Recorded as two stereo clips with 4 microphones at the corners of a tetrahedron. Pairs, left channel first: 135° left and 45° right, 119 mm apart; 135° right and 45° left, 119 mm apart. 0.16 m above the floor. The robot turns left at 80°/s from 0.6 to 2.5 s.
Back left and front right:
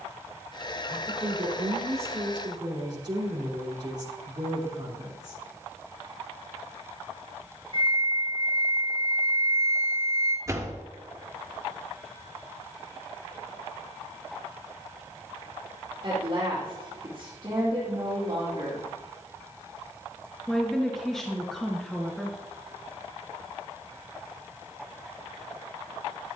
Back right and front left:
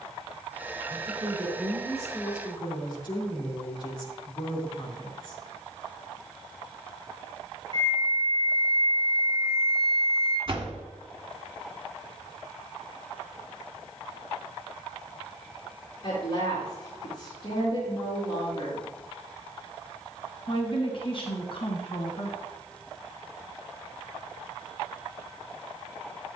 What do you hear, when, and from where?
0.9 s a woman speaking: 40° left, 3 m; by 5.4 s 90° right, 3 m
7.7 s a flute: 85° right, 2.5 m
10.5 s a door slam: 10° left, 1.4 m
16.0 s a woman speaking: 95° right, 4.5 m
20.5 s a woman speaking: 140° right, 1.4 m